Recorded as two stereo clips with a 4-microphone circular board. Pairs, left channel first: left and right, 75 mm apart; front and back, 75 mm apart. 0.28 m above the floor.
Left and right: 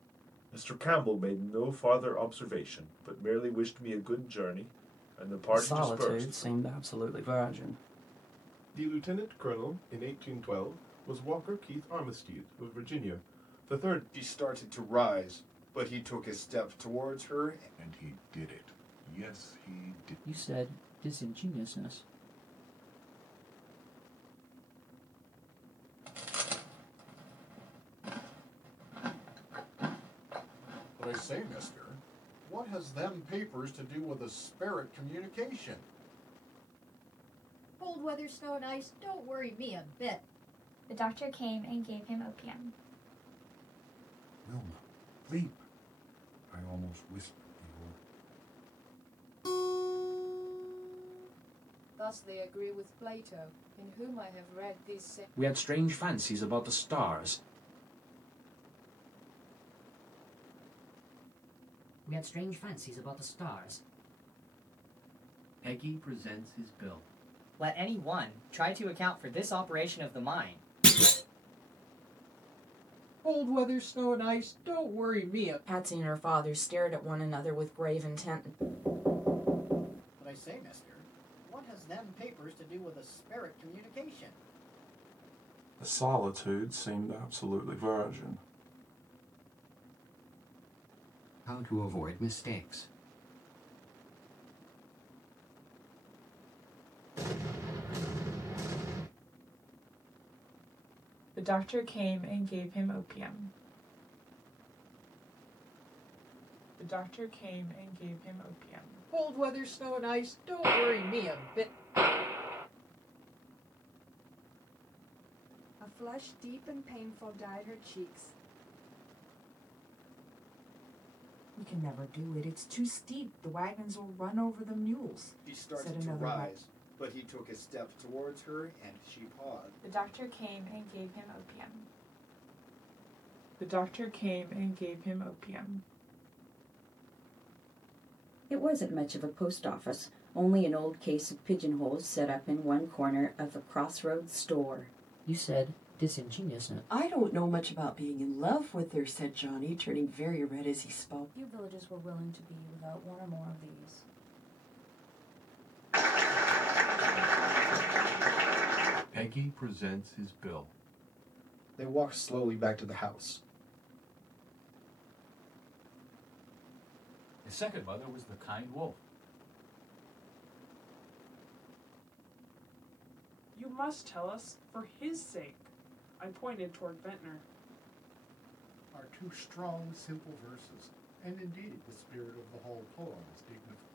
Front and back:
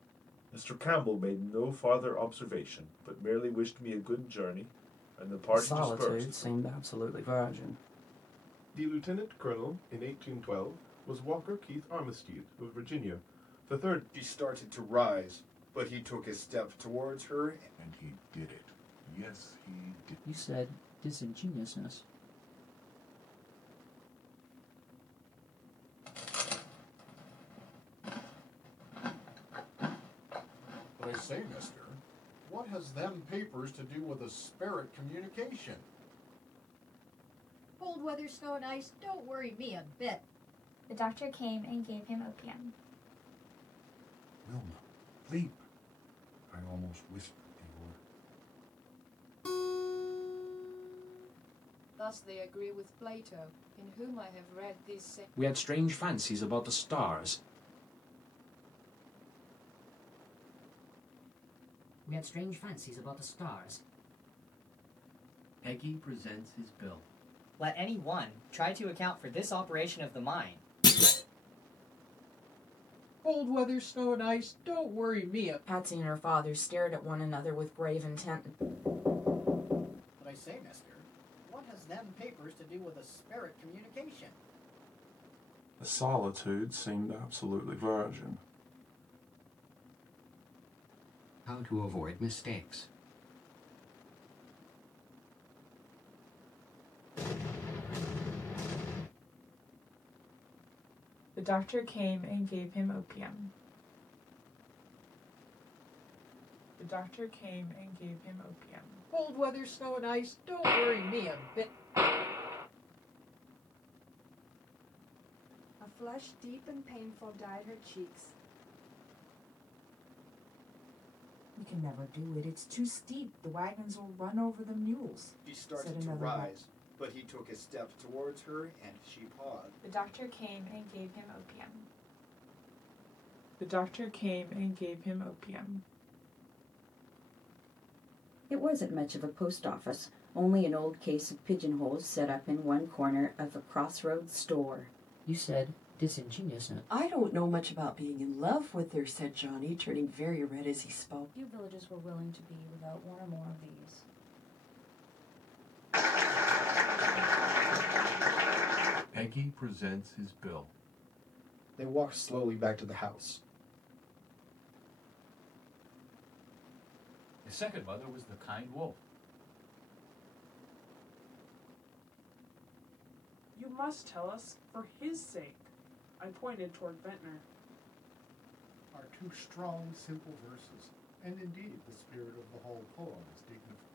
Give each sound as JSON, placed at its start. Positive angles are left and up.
{"t": 0.5, "sound": "a man speaking", "azimuth_deg": 20, "distance_m": 1.2}
{"t": 5.5, "sound": "a man speaking", "azimuth_deg": 0, "distance_m": 1.1}
{"t": 8.7, "sound": "a man speaking", "azimuth_deg": -120, "distance_m": 1.8}
{"t": 14.1, "sound": "a man speaking", "azimuth_deg": 155, "distance_m": 1.5}
{"t": 17.8, "sound": "a man speaking", "azimuth_deg": -5, "distance_m": 1.2}
{"t": 20.2, "sound": "a man speaking", "azimuth_deg": -35, "distance_m": 1.3}
{"t": 26.1, "sound": "chewing", "azimuth_deg": -50, "distance_m": 0.8}
{"t": 31.0, "sound": "a man speaking", "azimuth_deg": -30, "distance_m": 1.4}
{"t": 37.8, "sound": "a woman speaking", "azimuth_deg": 115, "distance_m": 1.5}
{"t": 40.9, "sound": "a woman speaking", "azimuth_deg": 30, "distance_m": 1.3}
{"t": 44.4, "sound": "a man speaking", "azimuth_deg": -105, "distance_m": 1.6}
{"t": 49.5, "sound": "a guitar", "azimuth_deg": 70, "distance_m": 0.9}
{"t": 52.0, "sound": "a woman speaking", "azimuth_deg": -70, "distance_m": 1.4}
{"t": 55.4, "sound": "a man speaking", "azimuth_deg": -85, "distance_m": 1.3}
{"t": 62.1, "sound": "a man speaking", "azimuth_deg": 45, "distance_m": 1.4}
{"t": 65.6, "sound": "a man speaking", "azimuth_deg": -35, "distance_m": 1.8}
{"t": 67.6, "sound": "a man speaking", "azimuth_deg": -45, "distance_m": 1.8}
{"t": 70.8, "sound": "a clunk", "azimuth_deg": 10, "distance_m": 0.6}
{"t": 73.2, "sound": "a woman speaking", "azimuth_deg": -100, "distance_m": 1.1}
{"t": 75.7, "sound": "a woman speaking", "azimuth_deg": -10, "distance_m": 1.2}
{"t": 78.6, "sound": "knocking", "azimuth_deg": -125, "distance_m": 0.6}
{"t": 80.2, "sound": "a man speaking", "azimuth_deg": 40, "distance_m": 1.1}
{"t": 85.8, "sound": "a man speaking", "azimuth_deg": -130, "distance_m": 1.3}
{"t": 91.5, "sound": "a man speaking", "azimuth_deg": 75, "distance_m": 1.3}
{"t": 97.2, "sound": "an explosion", "azimuth_deg": -55, "distance_m": 1.8}
{"t": 101.4, "sound": "a woman speaking", "azimuth_deg": 0, "distance_m": 1.4}
{"t": 106.8, "sound": "a woman speaking", "azimuth_deg": 25, "distance_m": 1.2}
{"t": 109.1, "sound": "a woman speaking", "azimuth_deg": -35, "distance_m": 0.9}
{"t": 110.6, "sound": "a gunshot", "azimuth_deg": -135, "distance_m": 1.0}
{"t": 115.8, "sound": "a woman speaking", "azimuth_deg": -55, "distance_m": 1.5}
{"t": 121.6, "sound": "a woman speaking", "azimuth_deg": -175, "distance_m": 1.1}
{"t": 125.5, "sound": "a man speaking", "azimuth_deg": 70, "distance_m": 1.1}
{"t": 129.8, "sound": "a woman speaking", "azimuth_deg": -55, "distance_m": 2.0}
{"t": 133.6, "sound": "a woman speaking", "azimuth_deg": -70, "distance_m": 1.0}
{"t": 138.5, "sound": "a woman speaking", "azimuth_deg": -160, "distance_m": 1.0}
{"t": 145.3, "sound": "a man speaking", "azimuth_deg": 50, "distance_m": 1.3}
{"t": 146.9, "sound": "a woman speaking", "azimuth_deg": 140, "distance_m": 1.4}
{"t": 151.3, "sound": "a woman speaking", "azimuth_deg": -65, "distance_m": 1.4}
{"t": 155.9, "sound": "a clap", "azimuth_deg": -135, "distance_m": 1.1}
{"t": 159.1, "sound": "a man speaking", "azimuth_deg": -145, "distance_m": 1.4}
{"t": 161.8, "sound": "a man speaking", "azimuth_deg": 140, "distance_m": 0.9}
{"t": 167.4, "sound": "a man speaking", "azimuth_deg": -115, "distance_m": 2.0}
{"t": 173.6, "sound": "a woman speaking", "azimuth_deg": 170, "distance_m": 1.1}
{"t": 178.9, "sound": "a man speaking", "azimuth_deg": 50, "distance_m": 1.7}